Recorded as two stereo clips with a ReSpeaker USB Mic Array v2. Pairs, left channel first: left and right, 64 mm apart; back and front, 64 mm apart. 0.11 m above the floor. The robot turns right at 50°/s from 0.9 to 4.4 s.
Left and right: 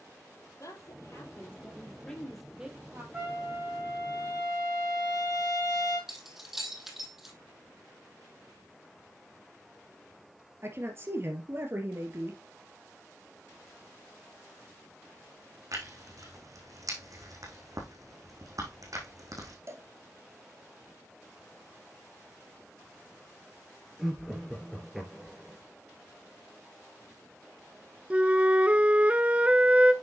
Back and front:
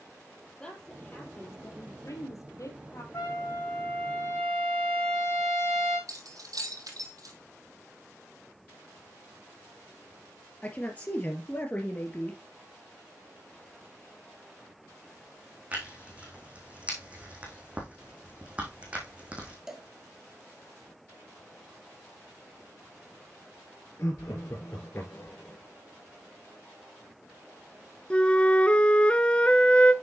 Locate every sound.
0.6 s a woman speaking: 110° left, 3 m; by 3.0 s 145° right, 3 m
3.1 s a trumpet: 150° right, 5.5 m; by 6.0 s 90° right, 5.5 m
6.1 s keys jangling: 5° right, 2.5 m
10.6 s a man speaking: 120° right, 2 m
15.7 s tearing paper: 70° right, 4.5 m
19.7 s a cowbell: 80° right, 1.7 m
24.0 s laughter: 175° right, 1.8 m
28.1 s a flute: 130° right, 0.5 m